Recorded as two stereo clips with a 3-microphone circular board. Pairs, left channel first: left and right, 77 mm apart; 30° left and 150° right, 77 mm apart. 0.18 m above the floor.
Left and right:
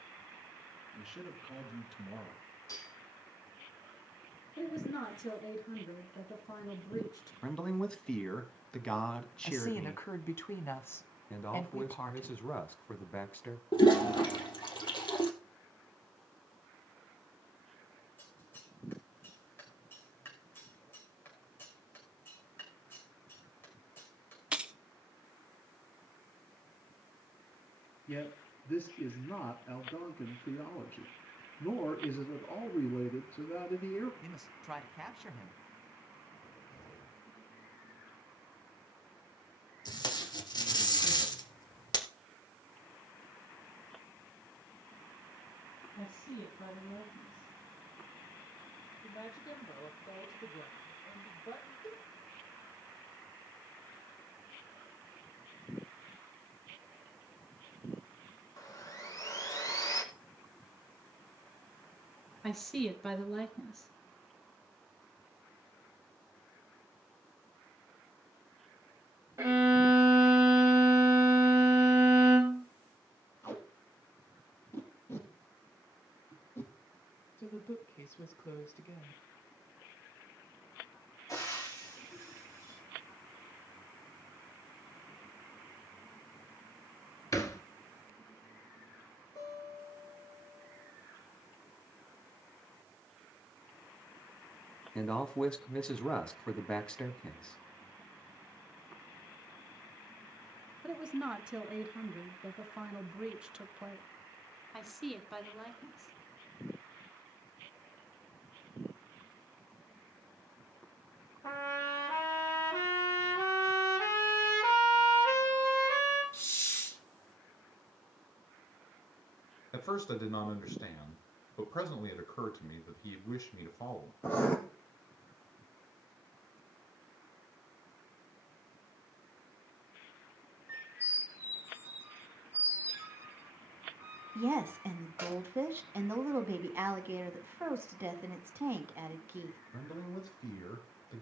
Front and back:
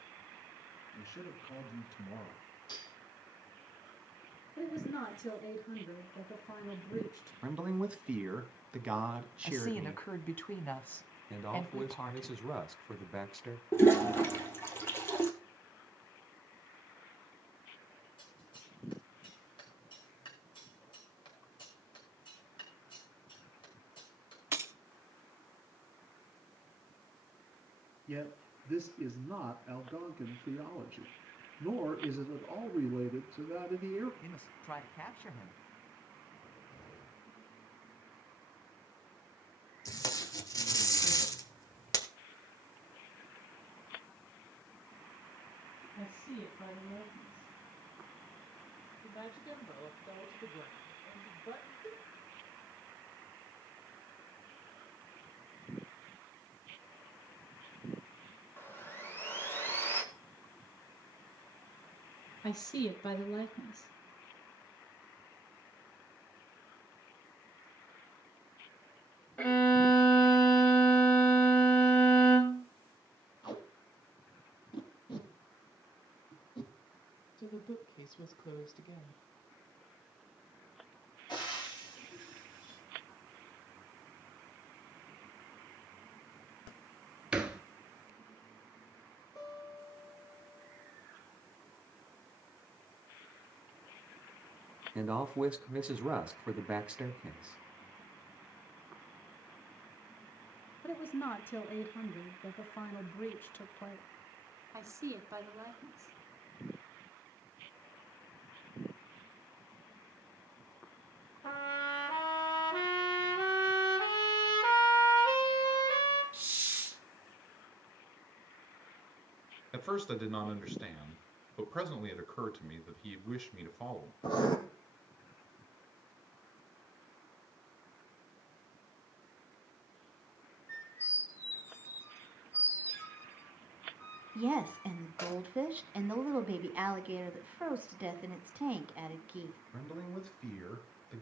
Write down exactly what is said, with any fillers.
We should have called you tomorrow. But it was not till eight hundred that the final breached. Trembling with fear, the god cheered me. A scene occurred between us, and off and went Missus Rusk for the Baxter. Yet, this is not Algonquin theology, nor is it at all related to that of the Iroquois. You must try to capture him. I see it by the likeness. The magic umbrella fell to the ground, and the button... I see it by the likeness. So the bookcase was closed again. And off whisked Missus Rusk for the back staircase. But it was not till eight hundred that the final breach took place. I see it by the likeness. At first I did not understand, but presently it occurred to me that he had wished me to follow him. Yes, and the goldfish, and the little baby alligator that froze to death in its tank, added Keith. Trembling with fear,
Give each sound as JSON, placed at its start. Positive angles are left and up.
{"t": 0.9, "sound": "a man speaking", "azimuth_deg": -10, "distance_m": 2.5}
{"t": 2.7, "sound": "cutlery clinking", "azimuth_deg": 50, "distance_m": 4.5}
{"t": 4.6, "sound": "a woman speaking", "azimuth_deg": 60, "distance_m": 3.0}
{"t": 7.4, "sound": "a man speaking", "azimuth_deg": 155, "distance_m": 1.5}
{"t": 9.4, "sound": "a woman speaking", "azimuth_deg": 75, "distance_m": 1.2}
{"t": 11.3, "sound": "a man speaking", "azimuth_deg": 115, "distance_m": 1.2}
{"t": 13.7, "sound": "a toilet flushing", "azimuth_deg": 90, "distance_m": 2.0}
{"t": 18.2, "sound": "scissors", "azimuth_deg": 25, "distance_m": 5.5}
{"t": 24.5, "sound": "keys jangling", "azimuth_deg": -155, "distance_m": 0.8}
{"t": 28.1, "sound": "a man speaking", "azimuth_deg": 140, "distance_m": 1.6}
{"t": 34.2, "sound": "a man speaking", "azimuth_deg": -10, "distance_m": 1.3}
{"t": 36.4, "sound": "a cupboard door", "azimuth_deg": 55, "distance_m": 8.5}
{"t": 39.9, "sound": "tape being pulled", "azimuth_deg": 70, "distance_m": 1.4}
{"t": 46.0, "sound": "a woman speaking", "azimuth_deg": 90, "distance_m": 10.0}
{"t": 49.0, "sound": "a woman speaking", "azimuth_deg": 60, "distance_m": 4.0}
{"t": 51.8, "sound": "a cowbell", "azimuth_deg": 85, "distance_m": 5.0}
{"t": 58.6, "sound": "sawing", "azimuth_deg": 85, "distance_m": 2.5}
{"t": 62.4, "sound": "a woman speaking", "azimuth_deg": 0, "distance_m": 3.0}
{"t": 69.4, "sound": "a violin", "azimuth_deg": -40, "distance_m": 2.5}
{"t": 73.4, "sound": "tape being pulled", "azimuth_deg": 35, "distance_m": 5.5}
{"t": 77.4, "sound": "a woman speaking", "azimuth_deg": 30, "distance_m": 3.5}
{"t": 81.3, "sound": "frying", "azimuth_deg": 50, "distance_m": 7.0}
{"t": 87.3, "sound": "a thud", "azimuth_deg": 130, "distance_m": 1.4}
{"t": 89.3, "sound": "a guitar", "azimuth_deg": 65, "distance_m": 6.5}
{"t": 95.0, "sound": "a man speaking", "azimuth_deg": 155, "distance_m": 1.6}
{"t": 100.8, "sound": "a woman speaking", "azimuth_deg": -20, "distance_m": 1.3}
{"t": 104.7, "sound": "a woman speaking", "azimuth_deg": 180, "distance_m": 1.5}
{"t": 111.4, "sound": "a trumpet", "azimuth_deg": 45, "distance_m": 4.0}
{"t": 116.3, "sound": "a hiss", "azimuth_deg": 145, "distance_m": 1.3}
{"t": 119.7, "sound": "a man speaking", "azimuth_deg": 120, "distance_m": 2.5}
{"t": 124.2, "sound": "writing", "azimuth_deg": 25, "distance_m": 3.0}
{"t": 130.7, "sound": "a squeak", "azimuth_deg": -30, "distance_m": 1.4}
{"t": 134.3, "sound": "a woman speaking", "azimuth_deg": -105, "distance_m": 1.7}
{"t": 139.7, "sound": "a man speaking", "azimuth_deg": 105, "distance_m": 3.0}